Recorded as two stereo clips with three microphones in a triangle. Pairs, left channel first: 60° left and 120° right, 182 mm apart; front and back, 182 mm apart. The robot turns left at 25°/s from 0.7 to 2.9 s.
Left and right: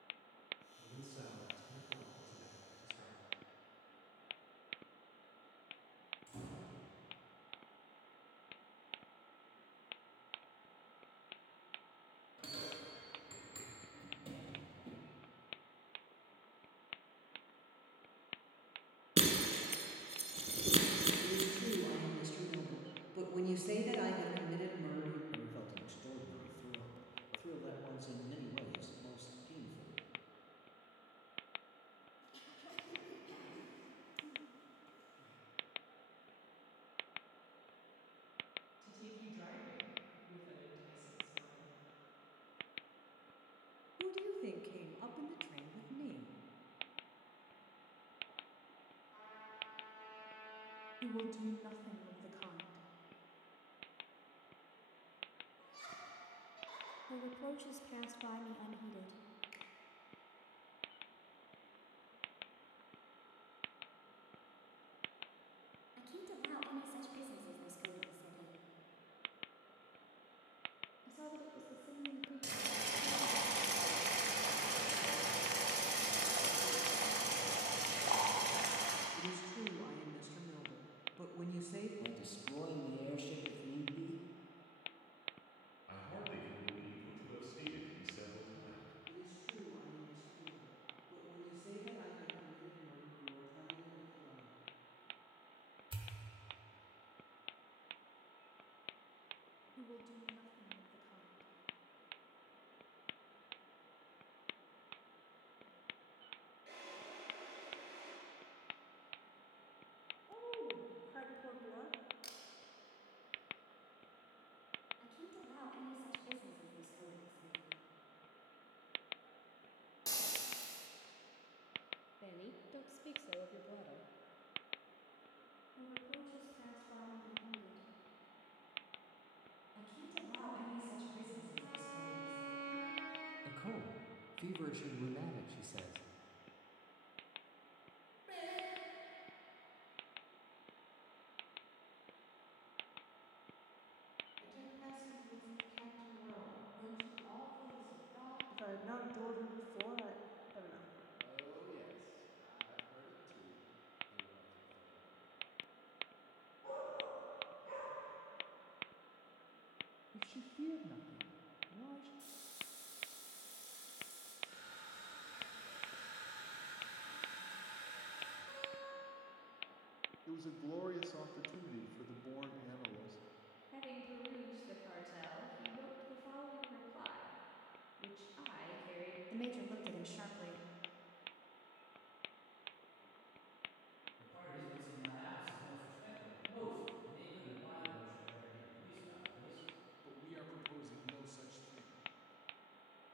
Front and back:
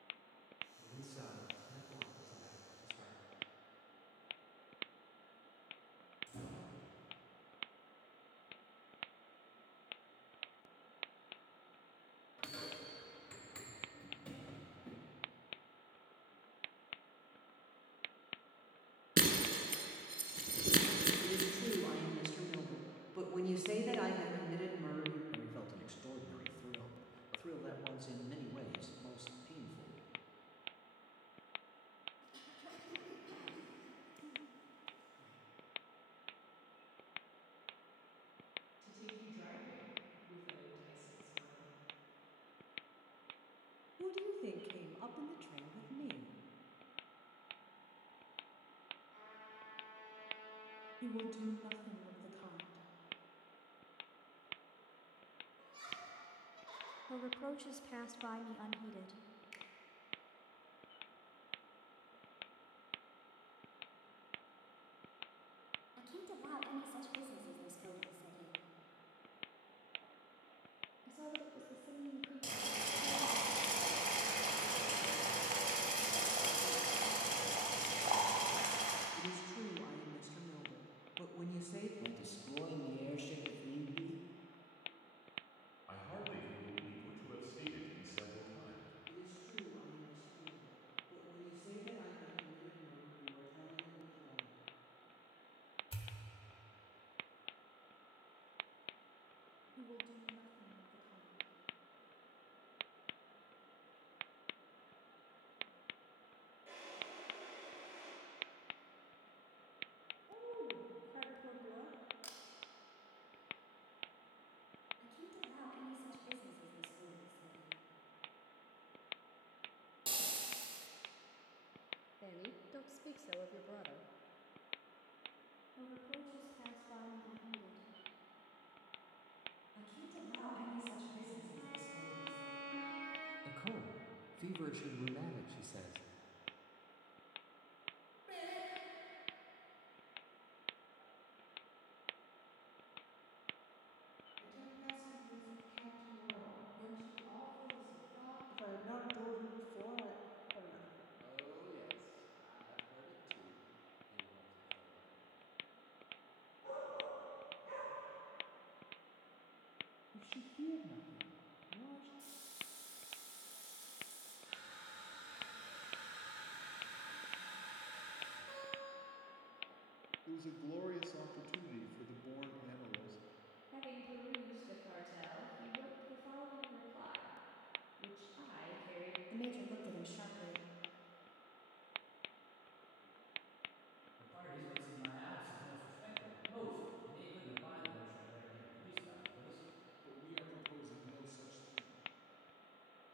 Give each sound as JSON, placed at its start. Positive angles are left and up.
{"t": 0.8, "sound": "a man speaking", "azimuth_deg": -80, "distance_m": 2.5}
{"t": 6.3, "sound": "a door slam", "azimuth_deg": 0, "distance_m": 4.0}
{"t": 12.4, "sound": "a bell", "azimuth_deg": -80, "distance_m": 1.4}
{"t": 19.2, "sound": "breaking glass", "azimuth_deg": -165, "distance_m": 1.0}
{"t": 21.2, "sound": "a woman speaking", "azimuth_deg": -95, "distance_m": 1.5}
{"t": 25.3, "sound": "a man speaking", "azimuth_deg": 85, "distance_m": 1.4}
{"t": 32.2, "sound": "throat clearing", "azimuth_deg": 115, "distance_m": 1.3}
{"t": 38.8, "sound": "a woman speaking", "azimuth_deg": 175, "distance_m": 4.0}
{"t": 44.0, "sound": "a woman speaking", "azimuth_deg": -135, "distance_m": 0.8}
{"t": 49.1, "sound": "a trumpet", "azimuth_deg": 135, "distance_m": 3.0}
{"t": 51.0, "sound": "a woman speaking", "azimuth_deg": 180, "distance_m": 1.1}
{"t": 55.6, "sound": "laughter", "azimuth_deg": 120, "distance_m": 2.5}
{"t": 57.1, "sound": "a woman speaking", "azimuth_deg": 85, "distance_m": 0.6}
{"t": 59.5, "sound": "a finger snap", "azimuth_deg": 90, "distance_m": 0.7}
{"t": 66.0, "sound": "a woman speaking", "azimuth_deg": -120, "distance_m": 1.4}
{"t": 71.0, "sound": "a woman speaking", "azimuth_deg": 125, "distance_m": 1.2}
{"t": 72.4, "sound": "boiling", "azimuth_deg": -135, "distance_m": 1.2}
{"t": 79.2, "sound": "a woman speaking", "azimuth_deg": -60, "distance_m": 1.1}
{"t": 82.0, "sound": "a man speaking", "azimuth_deg": 20, "distance_m": 1.2}
{"t": 85.9, "sound": "a man speaking", "azimuth_deg": 75, "distance_m": 2.5}
{"t": 89.1, "sound": "a woman speaking", "azimuth_deg": -55, "distance_m": 1.8}
{"t": 95.9, "sound": "a pop", "azimuth_deg": -60, "distance_m": 1.1}
{"t": 99.8, "sound": "a woman speaking", "azimuth_deg": 150, "distance_m": 0.8}
{"t": 106.7, "sound": "a drawer", "azimuth_deg": -100, "distance_m": 3.5}
{"t": 110.3, "sound": "a woman speaking", "azimuth_deg": 135, "distance_m": 1.4}
{"t": 112.2, "sound": "a camera shutter", "azimuth_deg": 80, "distance_m": 0.9}
{"t": 115.0, "sound": "a woman speaking", "azimuth_deg": 155, "distance_m": 2.0}
{"t": 120.1, "sound": "frying", "azimuth_deg": 125, "distance_m": 0.7}
{"t": 122.2, "sound": "a woman speaking", "azimuth_deg": 65, "distance_m": 0.5}
{"t": 125.8, "sound": "a woman speaking", "azimuth_deg": 70, "distance_m": 1.0}
{"t": 129.8, "sound": "a woman speaking", "azimuth_deg": -55, "distance_m": 4.5}
{"t": 131.6, "sound": "a violin", "azimuth_deg": 85, "distance_m": 2.5}
{"t": 133.4, "sound": "a man speaking", "azimuth_deg": -150, "distance_m": 0.9}
{"t": 138.3, "sound": "singing", "azimuth_deg": -150, "distance_m": 1.7}
{"t": 144.4, "sound": "a woman speaking", "azimuth_deg": -35, "distance_m": 2.5}
{"t": 146.8, "sound": "a woman speaking", "azimuth_deg": 165, "distance_m": 4.0}
{"t": 148.5, "sound": "a woman speaking", "azimuth_deg": -50, "distance_m": 1.3}
{"t": 151.2, "sound": "a woman speaking", "azimuth_deg": -140, "distance_m": 1.5}
{"t": 156.6, "sound": "a shout", "azimuth_deg": 20, "distance_m": 1.9}
{"t": 160.1, "sound": "a woman speaking", "azimuth_deg": -35, "distance_m": 0.7}
{"t": 162.2, "sound": "a running tap", "azimuth_deg": 40, "distance_m": 2.5}
{"t": 164.4, "sound": "crushing", "azimuth_deg": 95, "distance_m": 3.5}
{"t": 168.5, "sound": "a guitar", "azimuth_deg": 55, "distance_m": 2.0}
{"t": 170.3, "sound": "a man speaking", "azimuth_deg": -5, "distance_m": 0.9}
{"t": 173.7, "sound": "a woman speaking", "azimuth_deg": 150, "distance_m": 1.3}
{"t": 179.3, "sound": "a woman speaking", "azimuth_deg": -35, "distance_m": 1.3}
{"t": 184.2, "sound": "a man speaking", "azimuth_deg": 85, "distance_m": 3.5}
{"t": 190.0, "sound": "a man speaking", "azimuth_deg": -30, "distance_m": 1.5}